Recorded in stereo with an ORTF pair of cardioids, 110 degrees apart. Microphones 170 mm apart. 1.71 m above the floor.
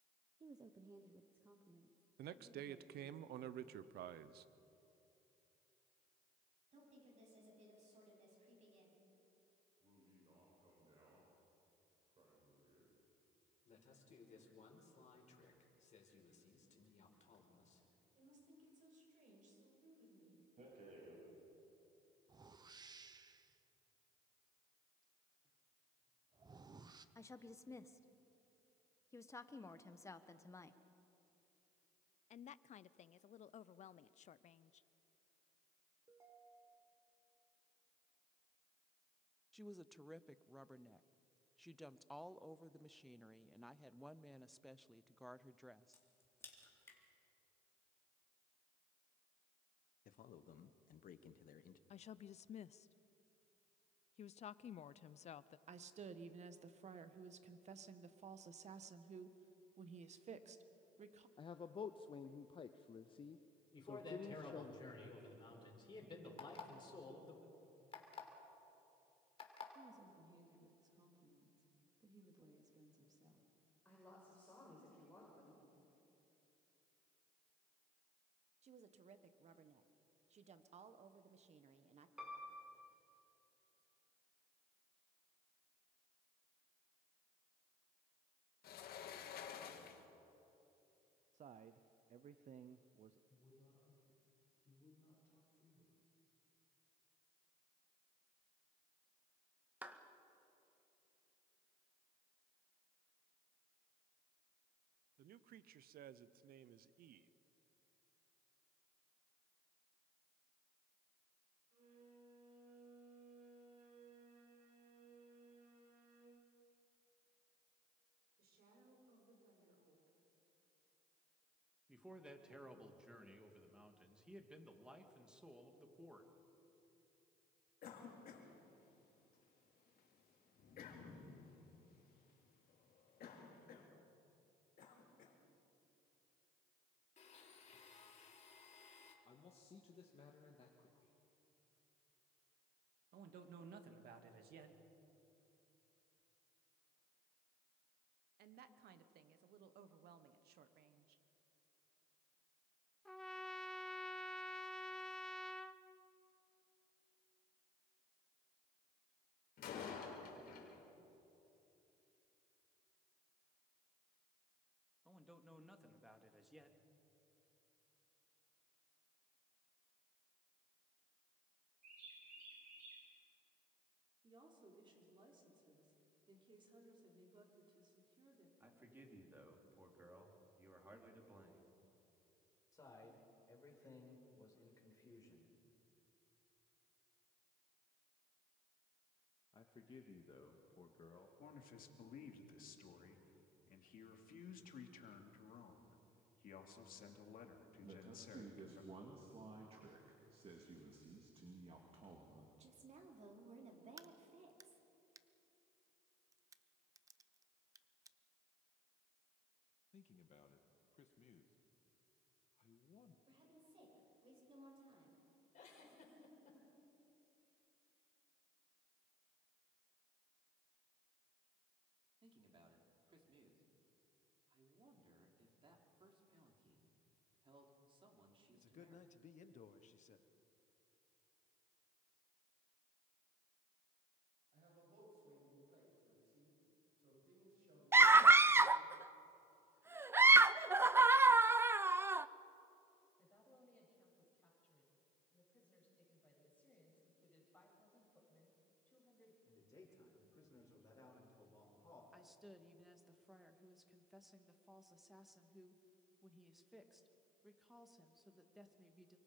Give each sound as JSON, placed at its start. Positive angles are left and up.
{"t": 0.4, "sound": "a woman speaking", "azimuth_deg": -25, "distance_m": 0.9}
{"t": 2.2, "sound": "a man speaking", "azimuth_deg": -70, "distance_m": 0.9}
{"t": 6.7, "sound": "a woman speaking", "azimuth_deg": -45, "distance_m": 10.0}
{"t": 9.8, "sound": "a man speaking", "azimuth_deg": -30, "distance_m": 7.5}
{"t": 13.7, "sound": "a man speaking", "azimuth_deg": 45, "distance_m": 5.5}
{"t": 18.1, "sound": "a woman speaking", "azimuth_deg": -50, "distance_m": 7.0}
{"t": 20.6, "sound": "a rattle", "azimuth_deg": -50, "distance_m": 7.5}
{"t": 22.3, "sound": "a whoosh", "azimuth_deg": -25, "distance_m": 1.0}
{"t": 27.1, "sound": "a woman speaking", "azimuth_deg": 15, "distance_m": 1.3}
{"t": 32.3, "sound": "a woman speaking", "azimuth_deg": 45, "distance_m": 0.7}
{"t": 36.1, "sound": "a ringtone", "azimuth_deg": -20, "distance_m": 3.5}
{"t": 39.5, "sound": "a woman speaking", "azimuth_deg": 0, "distance_m": 0.6}
{"t": 45.9, "sound": "a crack", "azimuth_deg": 15, "distance_m": 4.0}
{"t": 50.0, "sound": "a man speaking", "azimuth_deg": 55, "distance_m": 1.2}
{"t": 51.9, "sound": "a woman speaking", "azimuth_deg": 45, "distance_m": 0.6}
{"t": 55.7, "sound": "a woman speaking", "azimuth_deg": -40, "distance_m": 1.5}
{"t": 61.4, "sound": "a man speaking", "azimuth_deg": 30, "distance_m": 0.7}
{"t": 63.7, "sound": "a man speaking", "azimuth_deg": 25, "distance_m": 6.5}
{"t": 66.4, "sound": "an alarm clock", "azimuth_deg": 35, "distance_m": 3.5}
{"t": 69.8, "sound": "a woman speaking", "azimuth_deg": -25, "distance_m": 3.0}
{"t": 73.8, "sound": "a woman speaking", "azimuth_deg": 10, "distance_m": 5.5}
{"t": 78.6, "sound": "a woman speaking", "azimuth_deg": -40, "distance_m": 1.5}
{"t": 82.2, "sound": "a piano", "azimuth_deg": -5, "distance_m": 4.5}
{"t": 88.6, "sound": "a sliding door", "azimuth_deg": 65, "distance_m": 1.9}
{"t": 91.3, "sound": "a man speaking", "azimuth_deg": -45, "distance_m": 0.8}
{"t": 93.3, "sound": "a man speaking", "azimuth_deg": 15, "distance_m": 7.0}
{"t": 99.8, "sound": "a clap", "azimuth_deg": -10, "distance_m": 1.8}
{"t": 105.2, "sound": "a man speaking", "azimuth_deg": -60, "distance_m": 0.9}
{"t": 111.7, "sound": "a violin", "azimuth_deg": -50, "distance_m": 7.0}
{"t": 118.4, "sound": "a woman speaking", "azimuth_deg": -65, "distance_m": 7.0}
{"t": 121.9, "sound": "a man speaking", "azimuth_deg": -5, "distance_m": 2.5}
{"t": 127.8, "sound": "a cough", "azimuth_deg": 60, "distance_m": 4.0}
{"t": 134.8, "sound": "a cough", "azimuth_deg": 55, "distance_m": 4.5}
{"t": 137.2, "sound": "a blender", "azimuth_deg": 45, "distance_m": 3.0}
{"t": 139.2, "sound": "a man speaking", "azimuth_deg": 35, "distance_m": 2.0}
{"t": 143.1, "sound": "a man speaking", "azimuth_deg": -70, "distance_m": 2.5}
{"t": 148.4, "sound": "a woman speaking", "azimuth_deg": -70, "distance_m": 1.4}
{"t": 153.1, "sound": "a trumpet", "azimuth_deg": 5, "distance_m": 0.9}
{"t": 159.6, "sound": "a door slam", "azimuth_deg": 65, "distance_m": 4.0}
{"t": 165.1, "sound": "a man speaking", "azimuth_deg": 0, "distance_m": 2.0}
{"t": 171.8, "sound": "a bird", "azimuth_deg": -50, "distance_m": 9.0}
{"t": 174.2, "sound": "a woman speaking", "azimuth_deg": -30, "distance_m": 4.0}
{"t": 178.6, "sound": "a man speaking", "azimuth_deg": -10, "distance_m": 3.5}
{"t": 182.7, "sound": "a man speaking", "azimuth_deg": 20, "distance_m": 5.5}
{"t": 189.5, "sound": "a man speaking", "azimuth_deg": 30, "distance_m": 1.8}
{"t": 191.4, "sound": "a man speaking", "azimuth_deg": 55, "distance_m": 3.0}
{"t": 197.8, "sound": "a man speaking", "azimuth_deg": -35, "distance_m": 2.5}
{"t": 202.6, "sound": "a woman speaking", "azimuth_deg": -40, "distance_m": 4.0}
{"t": 204.0, "sound": "a crack", "azimuth_deg": -20, "distance_m": 0.7}
{"t": 209.9, "sound": "a man speaking", "azimuth_deg": 45, "distance_m": 1.4}
{"t": 213.3, "sound": "a woman speaking", "azimuth_deg": -30, "distance_m": 9.0}
{"t": 215.5, "sound": "a giggle", "azimuth_deg": 45, "distance_m": 5.5}
{"t": 222.2, "sound": "a man speaking", "azimuth_deg": -30, "distance_m": 3.5}
{"t": 228.5, "sound": "a man speaking", "azimuth_deg": 45, "distance_m": 1.2}
{"t": 234.5, "sound": "a man speaking", "azimuth_deg": -60, "distance_m": 9.0}
{"t": 237.9, "sound": "a scream", "azimuth_deg": -15, "distance_m": 0.7}
{"t": 243.2, "sound": "a woman speaking", "azimuth_deg": 10, "distance_m": 9.0}
{"t": 249.4, "sound": "a man speaking", "azimuth_deg": 20, "distance_m": 7.5}
{"t": 252.1, "sound": "a woman speaking", "azimuth_deg": 0, "distance_m": 2.5}